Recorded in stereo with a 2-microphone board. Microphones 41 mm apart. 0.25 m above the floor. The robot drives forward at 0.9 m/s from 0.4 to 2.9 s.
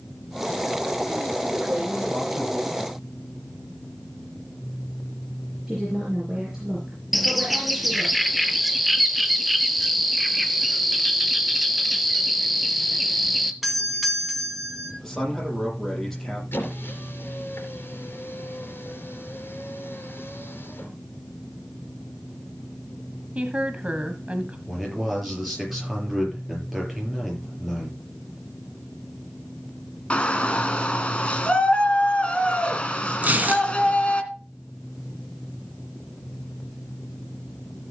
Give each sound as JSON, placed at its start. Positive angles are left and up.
{"t": 1.4, "sound": "a man speaking", "side_deg": -40, "distance_m": 8.0}
{"t": 5.7, "sound": "a woman speaking", "side_deg": -15, "distance_m": 5.0}
{"t": 7.1, "sound": "a bird", "side_deg": -5, "distance_m": 0.9}
{"t": 13.6, "sound": "a doorbell", "side_deg": 0, "distance_m": 2.0}
{"t": 15.0, "sound": "a man speaking", "side_deg": 5, "distance_m": 7.0}
{"t": 16.5, "sound": "a squeak", "side_deg": 65, "distance_m": 3.5}
{"t": 23.4, "sound": "a woman speaking", "side_deg": -35, "distance_m": 1.5}
{"t": 24.7, "sound": "a man speaking", "side_deg": -5, "distance_m": 7.0}
{"t": 30.1, "sound": "a shout", "side_deg": 30, "distance_m": 2.0}
{"t": 33.2, "sound": "tearing paper", "side_deg": -40, "distance_m": 2.5}